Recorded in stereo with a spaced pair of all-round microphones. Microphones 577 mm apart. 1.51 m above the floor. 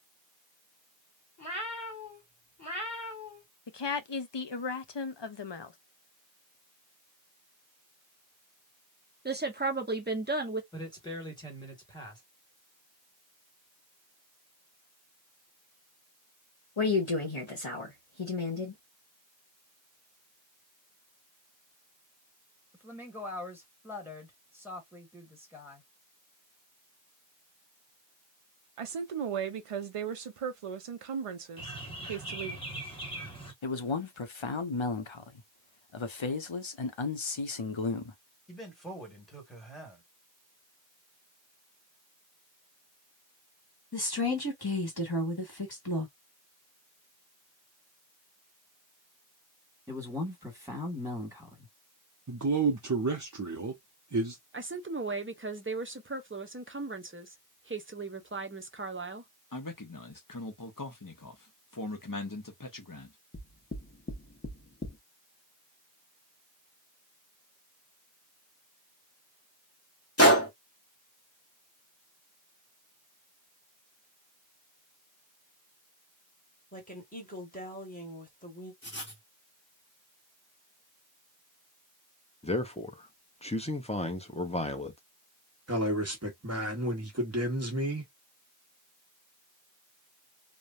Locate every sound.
1.4 s a cat meowing: 30° left (ahead or behind), 1.3 m
3.7 s a woman speaking: 50° left (ahead or behind), 0.5 m
9.2 s a woman speaking: 20° right (ahead or behind), 0.8 m
10.7 s a man speaking: 5° left (ahead or behind), 1.5 m
16.8 s a woman speaking: 60° left (ahead or behind), 1.0 m
22.7 s a woman speaking: 5° right (ahead or behind), 1.4 m
28.8 s a woman speaking: 65° right (ahead or behind), 0.5 m
31.6 s a bird: 10° left (ahead or behind), 1.3 m
33.6 s a man speaking: 55° left (ahead or behind), 0.6 m
38.5 s a man speaking: centre (ahead or behind), 1.5 m
43.9 s a woman speaking: 40° left (ahead or behind), 1.4 m
49.9 s a man speaking: 5° right (ahead or behind), 1.6 m
52.3 s a man speaking: 30° right (ahead or behind), 0.6 m
54.5 s a woman speaking: 20° right (ahead or behind), 0.5 m
59.5 s a man speaking: 35° left (ahead or behind), 0.8 m
63.3 s knocking: 20° left (ahead or behind), 0.8 m
70.2 s a gunshot: 25° left (ahead or behind), 1.1 m
76.7 s a woman speaking: 15° left (ahead or behind), 1.3 m
78.8 s writing: 20° left (ahead or behind), 1.1 m
82.4 s a man speaking: 10° left (ahead or behind), 0.6 m
85.7 s a man speaking: 25° right (ahead or behind), 1.1 m